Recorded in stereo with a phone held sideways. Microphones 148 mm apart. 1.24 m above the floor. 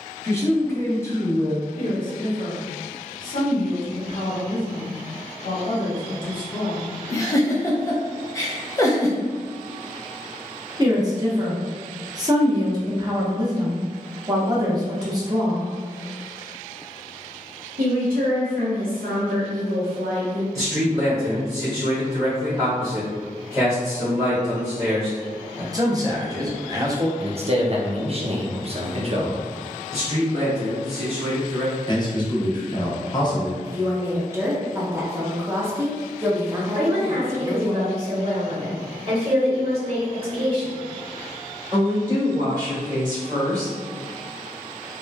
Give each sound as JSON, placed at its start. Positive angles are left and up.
{"t": 0.2, "sound": "a man speaking", "side_deg": 20, "distance_m": 0.8}
{"t": 1.8, "sound": "a woman speaking", "side_deg": 70, "distance_m": 1.3}
{"t": 7.1, "sound": "a giggle", "side_deg": 20, "distance_m": 0.5}
{"t": 10.8, "sound": "a woman speaking", "side_deg": -25, "distance_m": 0.8}
{"t": 17.8, "sound": "a woman speaking", "side_deg": -75, "distance_m": 0.8}
{"t": 20.6, "sound": "a man speaking", "side_deg": -20, "distance_m": 1.1}
{"t": 25.7, "sound": "a man speaking", "side_deg": -25, "distance_m": 0.7}
{"t": 27.2, "sound": "a man speaking", "side_deg": -45, "distance_m": 0.5}
{"t": 29.9, "sound": "a man speaking", "side_deg": -45, "distance_m": 0.8}
{"t": 31.9, "sound": "a man speaking", "side_deg": 30, "distance_m": 0.7}
{"t": 33.6, "sound": "a woman speaking", "side_deg": -20, "distance_m": 0.6}
{"t": 36.8, "sound": "a woman speaking", "side_deg": -30, "distance_m": 1.0}
{"t": 41.7, "sound": "a woman speaking", "side_deg": -30, "distance_m": 1.4}